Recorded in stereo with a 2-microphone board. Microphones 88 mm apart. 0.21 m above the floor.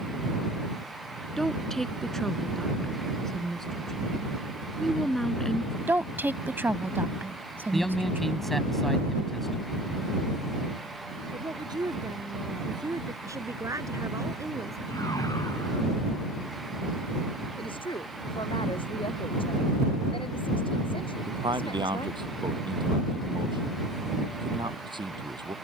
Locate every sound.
1.4 s a woman speaking: 5° left (ahead or behind)
5.9 s a woman speaking: 25° right (ahead or behind)
7.7 s a man speaking: centre (ahead or behind)
11.3 s a woman speaking: 50° right (ahead or behind)
13.2 s a woman speaking: 40° right (ahead or behind)
14.9 s a whoosh: 45° left (ahead or behind)
17.6 s a woman speaking: 75° left (ahead or behind)
21.3 s a man speaking: 60° right (ahead or behind)